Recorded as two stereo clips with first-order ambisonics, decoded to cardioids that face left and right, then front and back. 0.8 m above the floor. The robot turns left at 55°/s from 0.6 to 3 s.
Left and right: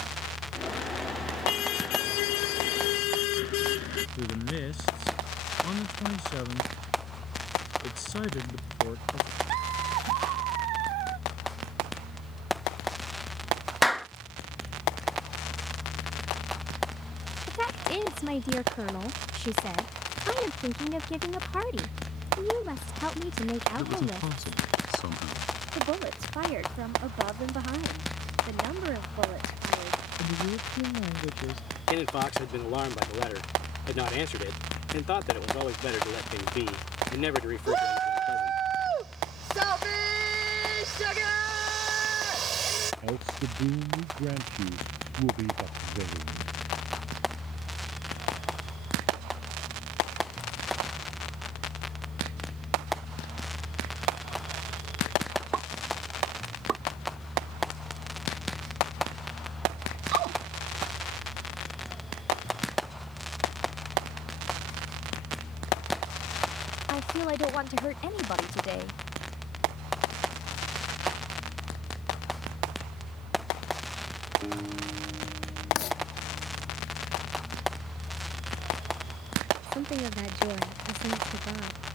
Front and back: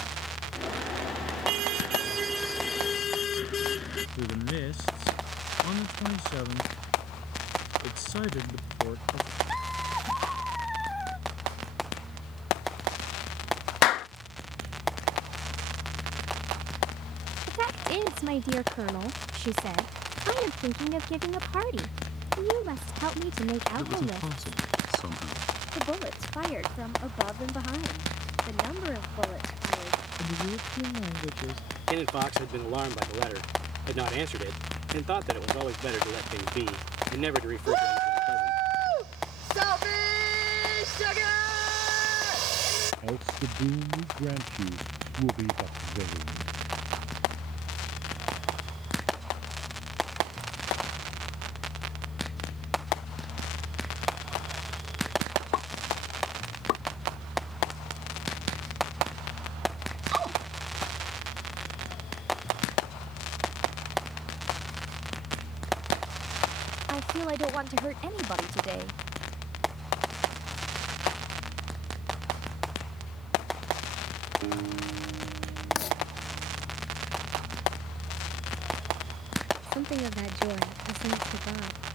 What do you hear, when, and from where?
1.5 s a car horn: 150° left; by 4.1 s 65° left
4.2 s a man speaking: 25° left
9.5 s laughter: 85° right
13.8 s a clap: straight ahead
17.5 s a woman speaking: 175° left
23.8 s a man speaking: 75° left
25.8 s a woman speaking: 80° right
30.2 s a woman speaking: 75° left
31.9 s a man speaking: 125° left
37.7 s a shout: 150° right
43.0 s a man speaking: 130° right
55.5 s a pop: 25° right
60.1 s a woman speaking: 115° right
66.9 s a woman speaking: 110° left
74.4 s a guitar: straight behind
75.8 s writing: 55° left
79.7 s a woman speaking: 145° right